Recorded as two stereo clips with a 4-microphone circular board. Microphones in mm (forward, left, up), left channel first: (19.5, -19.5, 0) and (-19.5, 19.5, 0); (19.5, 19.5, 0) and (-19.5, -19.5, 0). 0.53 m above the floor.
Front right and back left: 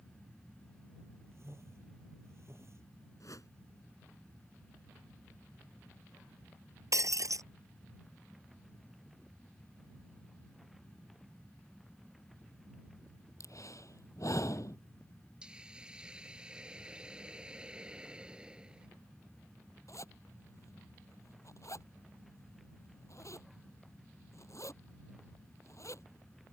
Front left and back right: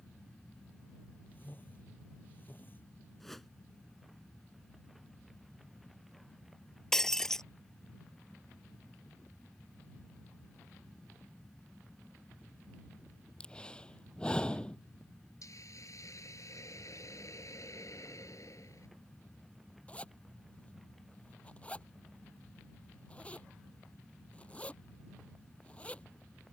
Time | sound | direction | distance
1.3 | a whoosh | 100° left | ?
3.2 | a whoosh | 40° right | ?
6.9 | breaking glass | 125° left | ?
13.4 | breathing | 25° right | ?
15.4 | a hiss | 60° left | ?
19.9 | a zipper | 20° right | ?